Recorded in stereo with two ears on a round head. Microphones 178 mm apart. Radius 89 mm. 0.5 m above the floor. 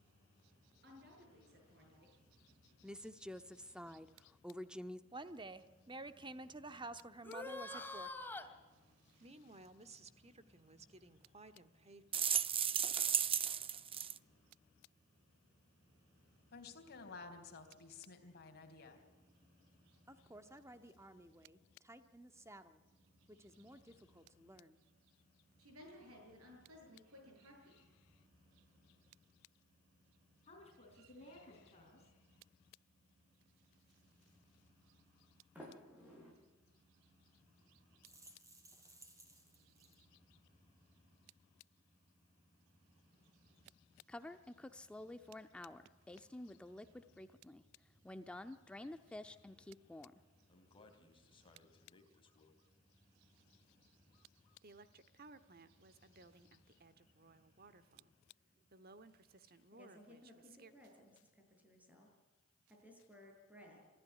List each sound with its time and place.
0.8 s a woman speaking: 55° right (ahead or behind), 8 m
2.8 s a woman speaking: 5° right (ahead or behind), 0.8 m
5.1 s a woman speaking: 25° right (ahead or behind), 0.9 m
7.2 s a shout: 10° left (ahead or behind), 2.5 m
9.2 s a woman speaking: 30° right (ahead or behind), 1.3 m
12.1 s a rattle: 25° right (ahead or behind), 0.5 m
16.5 s a woman speaking: 55° left (ahead or behind), 3.5 m
20.1 s a woman speaking: 15° right (ahead or behind), 1.0 m
25.6 s a woman speaking: 80° right, 9 m
30.5 s a woman speaking: 35° left (ahead or behind), 4.5 m
35.5 s a sliding door: 5° right (ahead or behind), 8 m
38.0 s a rattle: 15° right (ahead or behind), 3.5 m
44.1 s a woman speaking: 5° left (ahead or behind), 0.7 m
50.5 s a man speaking: 25° left (ahead or behind), 3 m
54.6 s a woman speaking: 50° right (ahead or behind), 1.1 m
59.7 s a woman speaking: 5° right (ahead or behind), 6.5 m